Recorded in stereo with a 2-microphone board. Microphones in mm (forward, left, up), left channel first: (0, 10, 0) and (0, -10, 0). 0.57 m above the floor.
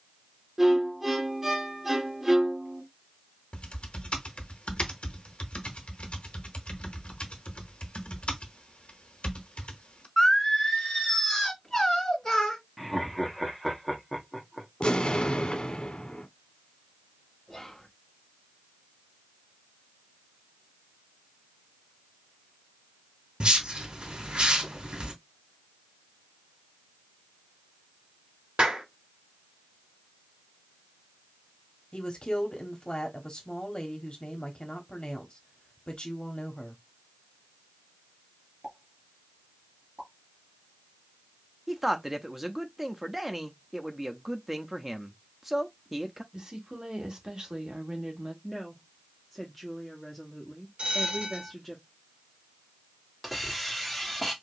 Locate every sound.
0.6 s a violin: 20° right (ahead or behind), 0.9 m
3.5 s typing on a keyboard: 70° left (ahead or behind), 1.1 m
10.2 s singing: 20° left (ahead or behind), 2 m
12.8 s laughter: 5° left (ahead or behind), 1.1 m
14.8 s an explosion: 60° left (ahead or behind), 0.7 m
17.5 s whispering: 10° left (ahead or behind), 1.4 m
23.4 s a whoosh: 55° right (ahead or behind), 2.5 m
28.6 s a clap: 65° right (ahead or behind), 2.0 m
31.9 s a woman speaking: 45° left (ahead or behind), 1.0 m
38.6 s a pop: 50° right (ahead or behind), 2.5 m
41.7 s a man speaking: 15° right (ahead or behind), 0.7 m
46.3 s a woman speaking: 50° right (ahead or behind), 1.5 m
48.4 s a woman speaking: 5° left (ahead or behind), 1.3 m
50.8 s a bell: 65° right (ahead or behind), 3 m
53.2 s a hiss: 5° right (ahead or behind), 1.5 m